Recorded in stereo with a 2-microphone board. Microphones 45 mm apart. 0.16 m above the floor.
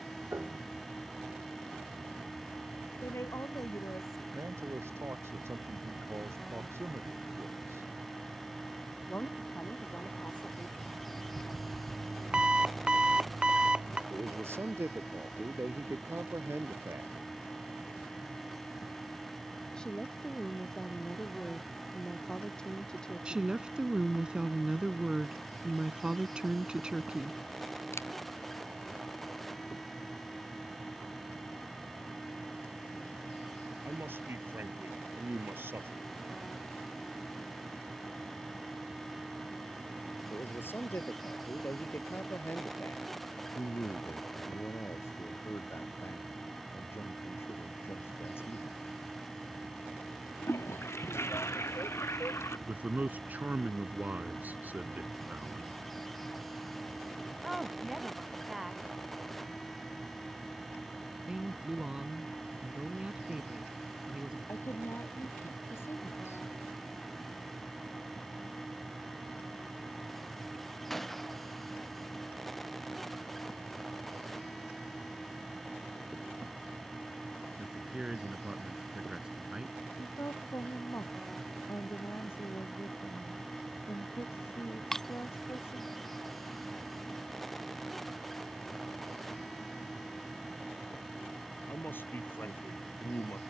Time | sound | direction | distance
0.3 | a piano | 70° right (ahead or behind) | ?
3.0 | a woman speaking | 80° left | ?
4.3 | a man speaking | 70° right (ahead or behind) | ?
9.1 | a woman speaking | 35° left (ahead or behind) | ?
10.8 | an alarm clock | 20° right (ahead or behind) | ?
14.1 | a man speaking | 65° right (ahead or behind) | ?
19.8 | a woman speaking | 15° left (ahead or behind) | ?
23.2 | a woman speaking | 20° right (ahead or behind) | ?
27.9 | a finger snap | 75° left (ahead or behind) | ?
33.9 | a man speaking | 55° right (ahead or behind) | ?
40.3 | a man speaking | 55° left (ahead or behind) | ?
43.5 | a man speaking | 65° left (ahead or behind) | ?
50.4 | a toilet flushing | 75° left (ahead or behind) | ?
52.7 | a man speaking | 40° right (ahead or behind) | ?
57.4 | a woman speaking | 5° right (ahead or behind) | ?
61.3 | a man speaking | 20° right (ahead or behind) | ?
64.5 | a woman speaking | 65° left (ahead or behind) | ?
70.9 | a gunshot | 5° left (ahead or behind) | ?
77.6 | a man speaking | 15° right (ahead or behind) | ?
79.9 | a woman speaking | 60° left (ahead or behind) | ?
84.9 | breaking glass | 10° left (ahead or behind) | ?
91.7 | a man speaking | 50° left (ahead or behind) | ?